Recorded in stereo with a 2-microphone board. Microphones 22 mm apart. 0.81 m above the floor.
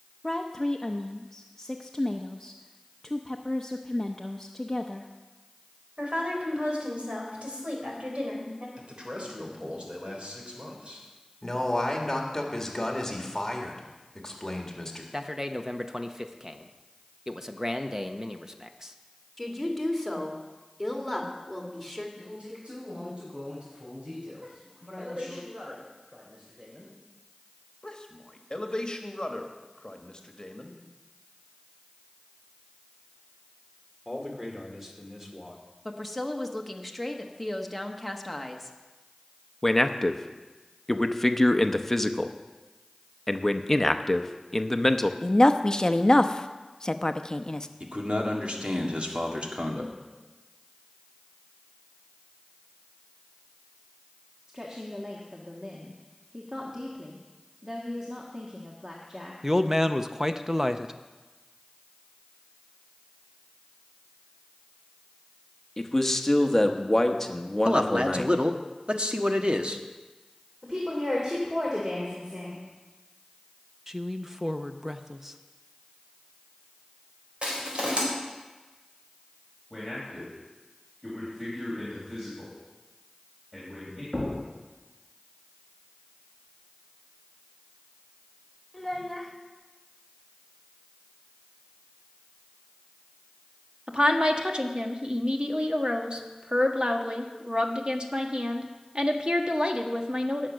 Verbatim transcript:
Fry three onions, six tomatoes, two peppers or pimentos together. Her father composed himself to sleep after dinner. At the terrestrial poles, they last six months. No, I knocked up his gun as he fired, explained Mister Saturday, November twenty-fifth came. It was a grand day in many respects. Should you do so, ill luck will be sure. It will take too long to go into full details, but I will show you rudder, cried Mister Damon. Bless my elevation rudder, cried Mister Damon. All the great artists in this walk. But Priscilla was looking straight at Theo's downcast eyes. When active, it would figure in the physical, and when inactive, in the mental. Enough, Michel, enough, said Barbicane in his... He could not understand his father's conduct. Stretching the length of the limb, he thought deeply, though he was not thinking of Black Jack. The old man was quite delighted. It was still that white and wonderful night. Lads, a little. Let's see what it is. The people here are too poor to dance and sing. She leaned forward, breathless. When active, it would figure in the physical, and when in... Upon my touching him, he immediately arose, purred loudly, rubbed against my hand, and appeared delighted with my notice.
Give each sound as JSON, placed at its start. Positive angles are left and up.
{"t": 0.2, "sound": "a woman speaking", "side_deg": 10, "distance_m": 0.6}
{"t": 6.0, "sound": "a woman speaking", "side_deg": -75, "distance_m": 4.0}
{"t": 8.8, "sound": "a man speaking", "side_deg": -55, "distance_m": 3.0}
{"t": 11.4, "sound": "a man speaking", "side_deg": 20, "distance_m": 1.9}
{"t": 15.1, "sound": "a man speaking", "side_deg": -25, "distance_m": 0.8}
{"t": 19.4, "sound": "a woman speaking", "side_deg": -10, "distance_m": 2.5}
{"t": 22.2, "sound": "a man speaking", "side_deg": -80, "distance_m": 4.0}
{"t": 24.4, "sound": "a man speaking", "side_deg": -40, "distance_m": 3.0}
{"t": 27.8, "sound": "a man speaking", "side_deg": 40, "distance_m": 1.3}
{"t": 34.0, "sound": "a man speaking", "side_deg": -20, "distance_m": 2.0}
{"t": 35.9, "sound": "a woman speaking", "side_deg": 0, "distance_m": 1.1}
{"t": 39.6, "sound": "a man speaking", "side_deg": 10, "distance_m": 0.7}
{"t": 45.2, "sound": "a woman speaking", "side_deg": 35, "distance_m": 0.6}
{"t": 47.8, "sound": "a man speaking", "side_deg": -60, "distance_m": 1.7}
{"t": 54.5, "sound": "a woman speaking", "side_deg": -30, "distance_m": 1.3}
{"t": 59.4, "sound": "a man speaking", "side_deg": -20, "distance_m": 0.6}
{"t": 65.8, "sound": "a man speaking", "side_deg": 10, "distance_m": 1.0}
{"t": 67.7, "sound": "a man speaking", "side_deg": -55, "distance_m": 1.0}
{"t": 70.6, "sound": "a woman speaking", "side_deg": -35, "distance_m": 3.0}
{"t": 73.9, "sound": "a woman speaking", "side_deg": -20, "distance_m": 0.6}
{"t": 77.4, "sound": "crushing", "side_deg": -55, "distance_m": 4.5}
{"t": 79.7, "sound": "a man speaking", "side_deg": -25, "distance_m": 4.0}
{"t": 84.1, "sound": "a thud", "side_deg": -30, "distance_m": 4.5}
{"t": 88.7, "sound": "a child speaking", "side_deg": -5, "distance_m": 2.5}
{"t": 93.9, "sound": "a woman speaking", "side_deg": -50, "distance_m": 1.3}